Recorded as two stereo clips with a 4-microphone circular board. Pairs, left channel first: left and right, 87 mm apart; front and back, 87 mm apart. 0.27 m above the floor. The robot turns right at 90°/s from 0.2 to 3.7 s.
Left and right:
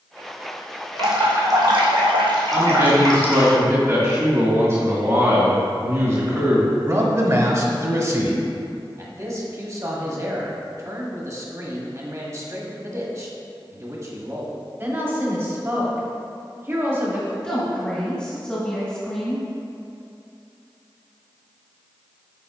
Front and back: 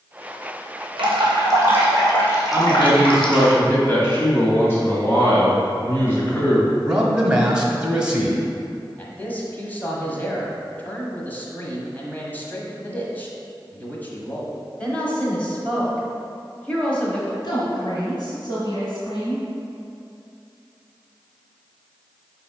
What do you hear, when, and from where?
0.9 s dripping: 175° left, 2.0 m; by 3.5 s 45° left, 2.0 m
2.5 s a man speaking: 160° right, 2 m; by 6.7 s 55° right, 2 m
6.8 s a man speaking: 110° right, 1.3 m
9.0 s a man speaking: 60° right, 1.4 m
14.8 s a woman speaking: 65° right, 1.7 m
17.4 s a woman speaking: 15° left, 1.6 m